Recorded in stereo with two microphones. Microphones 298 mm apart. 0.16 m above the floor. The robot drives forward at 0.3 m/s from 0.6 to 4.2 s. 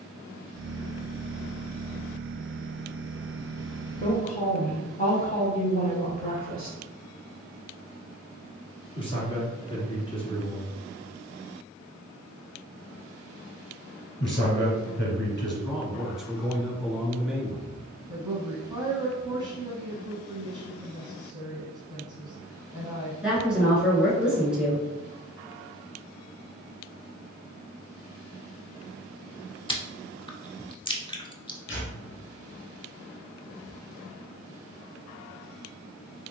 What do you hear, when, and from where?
4.0 s a woman speaking: 30° left (ahead or behind), 1.2 m
8.9 s a man speaking: 20° left (ahead or behind), 1.7 m
14.2 s a man speaking: 40° left (ahead or behind), 2.0 m
15.6 s a man speaking: centre (ahead or behind), 1.1 m
18.1 s a woman speaking: 15° right (ahead or behind), 1.1 m
23.2 s a woman speaking: 5° right (ahead or behind), 1.9 m
29.7 s chewing: 15° left (ahead or behind), 0.5 m
31.7 s tearing paper: 45° left (ahead or behind), 1.4 m